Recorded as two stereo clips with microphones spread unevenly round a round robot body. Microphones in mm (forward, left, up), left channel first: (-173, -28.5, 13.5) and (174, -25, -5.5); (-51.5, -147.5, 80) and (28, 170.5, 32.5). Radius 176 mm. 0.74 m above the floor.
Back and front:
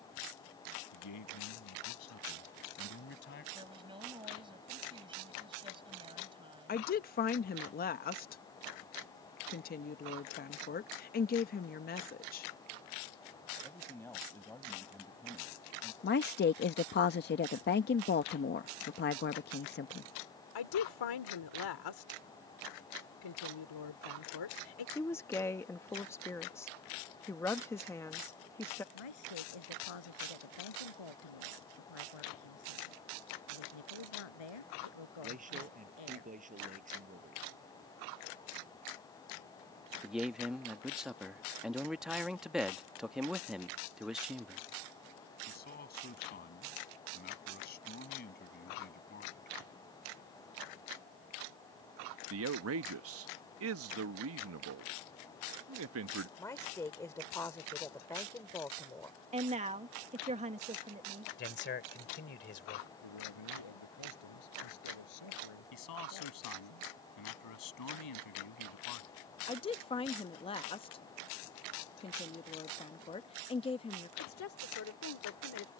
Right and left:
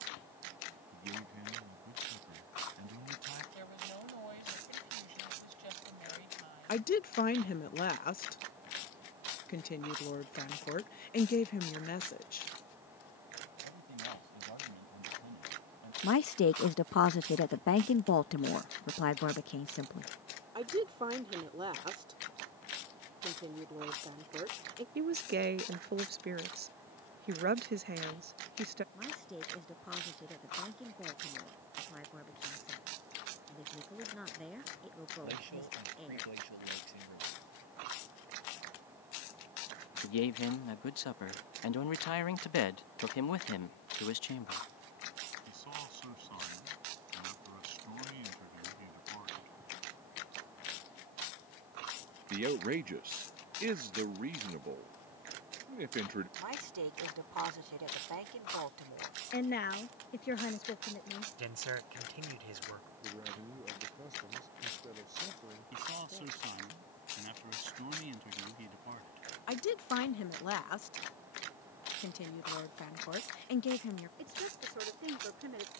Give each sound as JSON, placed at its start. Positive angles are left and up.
{"t": 0.9, "sound": "a man speaking", "azimuth_deg": 140}
{"t": 3.5, "sound": "a woman speaking", "azimuth_deg": 80}
{"t": 6.7, "sound": "a woman speaking", "azimuth_deg": -150}
{"t": 13.6, "sound": "a man speaking", "azimuth_deg": 100}
{"t": 16.0, "sound": "a woman speaking", "azimuth_deg": -135}
{"t": 20.6, "sound": "a woman speaking", "azimuth_deg": 150}
{"t": 24.9, "sound": "a woman speaking", "azimuth_deg": 100}
{"t": 28.9, "sound": "a woman speaking", "azimuth_deg": 165}
{"t": 35.2, "sound": "a man speaking", "azimuth_deg": 70}
{"t": 40.0, "sound": "a man speaking", "azimuth_deg": -85}
{"t": 45.5, "sound": "a man speaking", "azimuth_deg": 115}
{"t": 52.3, "sound": "a man speaking", "azimuth_deg": 30}
{"t": 56.4, "sound": "a woman speaking", "azimuth_deg": 100}
{"t": 59.3, "sound": "a woman speaking", "azimuth_deg": -50}
{"t": 61.4, "sound": "a man speaking", "azimuth_deg": 120}
{"t": 63.0, "sound": "a man speaking", "azimuth_deg": 155}
{"t": 65.7, "sound": "a man speaking", "azimuth_deg": 145}
{"t": 69.5, "sound": "a woman speaking", "azimuth_deg": -110}
{"t": 74.2, "sound": "a woman speaking", "azimuth_deg": 125}